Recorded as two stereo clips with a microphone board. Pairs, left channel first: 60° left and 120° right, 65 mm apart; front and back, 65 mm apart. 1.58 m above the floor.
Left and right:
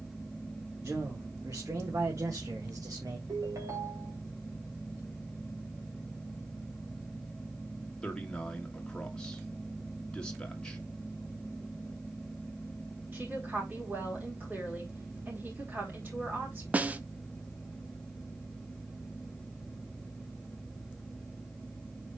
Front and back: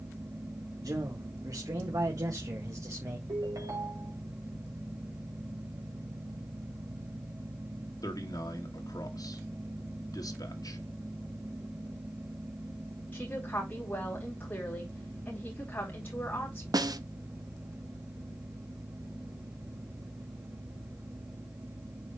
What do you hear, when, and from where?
0.8 s a man speaking: 165° right, 3 m; by 3.2 s 145° right, 1.8 m
3.3 s a ringtone: 155° right, 3 m
8.0 s a man speaking: 15° right, 2 m
13.1 s a woman speaking: 60° right, 5 m
16.7 s a snare drum: 170° left, 0.8 m